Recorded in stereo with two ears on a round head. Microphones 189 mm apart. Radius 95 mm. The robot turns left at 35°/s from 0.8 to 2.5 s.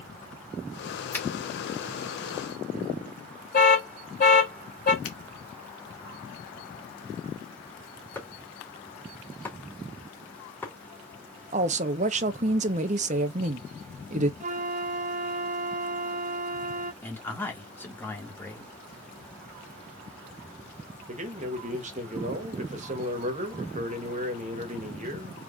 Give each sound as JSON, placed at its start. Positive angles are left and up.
{"t": 1.1, "sound": "a finger snap", "side_deg": 10, "distance_m": 2.5}
{"t": 3.5, "sound": "an alarm", "side_deg": 40, "distance_m": 1.8}
{"t": 5.0, "sound": "a finger snap", "side_deg": 75, "distance_m": 1.2}
{"t": 8.2, "sound": "chopping", "side_deg": 10, "distance_m": 3.0}
{"t": 11.5, "sound": "a woman speaking", "side_deg": -35, "distance_m": 0.7}
{"t": 14.4, "sound": "a flute", "side_deg": -35, "distance_m": 0.7}
{"t": 17.0, "sound": "a man speaking", "side_deg": 10, "distance_m": 1.9}
{"t": 21.1, "sound": "a man speaking", "side_deg": -35, "distance_m": 1.4}